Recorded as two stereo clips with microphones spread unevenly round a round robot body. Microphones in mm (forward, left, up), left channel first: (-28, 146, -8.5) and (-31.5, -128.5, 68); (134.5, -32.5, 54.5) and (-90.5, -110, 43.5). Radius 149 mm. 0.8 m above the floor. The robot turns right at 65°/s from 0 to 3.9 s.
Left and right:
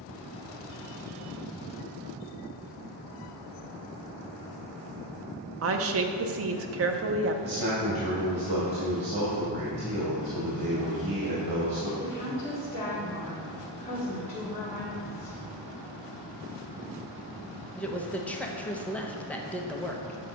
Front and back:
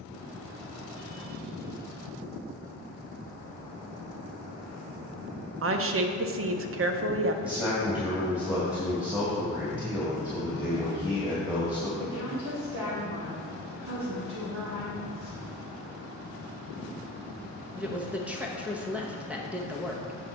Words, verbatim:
I shake the seeds carefully at Stacking term is left to itself a great deal until the day when he and Bella spoke. the Countess Dagmar, cousin to her Highness. It was the treacherous left that did the work.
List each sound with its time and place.
5.6 s a woman speaking: 135° right, 0.8 m
7.4 s a man speaking: 80° right, 2 m
12.0 s a woman speaking: 165° left, 2 m
17.8 s a woman speaking: 125° left, 0.9 m